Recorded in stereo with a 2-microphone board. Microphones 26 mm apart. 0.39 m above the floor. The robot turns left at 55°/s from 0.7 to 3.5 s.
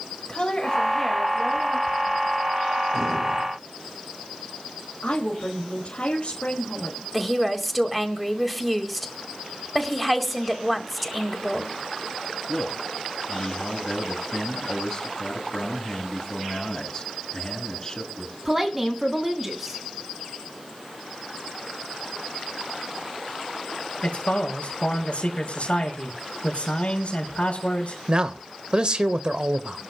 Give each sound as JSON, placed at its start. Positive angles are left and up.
{"t": 0.3, "sound": "a woman speaking", "azimuth_deg": 40, "distance_m": 3.5}
{"t": 5.0, "sound": "a woman speaking", "side_deg": 50, "distance_m": 4.5}
{"t": 7.1, "sound": "a woman speaking", "side_deg": 0, "distance_m": 2.0}
{"t": 12.5, "sound": "a man speaking", "side_deg": 20, "distance_m": 6.0}
{"t": 18.4, "sound": "a woman speaking", "side_deg": -10, "distance_m": 3.0}
{"t": 24.0, "sound": "a man speaking", "side_deg": 55, "distance_m": 4.5}
{"t": 28.1, "sound": "a man speaking", "side_deg": -35, "distance_m": 1.1}